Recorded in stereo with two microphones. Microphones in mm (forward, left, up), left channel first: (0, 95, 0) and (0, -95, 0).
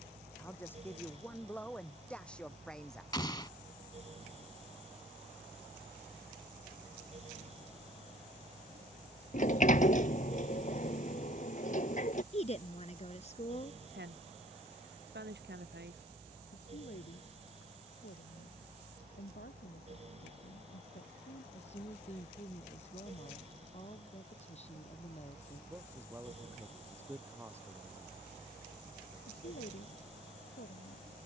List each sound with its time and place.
0.4 s a man speaking: 15° left (ahead or behind); by 3.0 s 5° left (ahead or behind)
3.1 s an explosion: 25° left (ahead or behind)
9.3 s a sliding door: 45° left (ahead or behind)
12.3 s a woman speaking: 35° left (ahead or behind)
13.9 s a woman speaking: 70° right (ahead or behind)
16.5 s a woman speaking: 65° left (ahead or behind)
21.5 s a woman speaking: 35° left (ahead or behind)
25.7 s a man speaking: 15° right (ahead or behind)
29.3 s a woman speaking: 65° left (ahead or behind)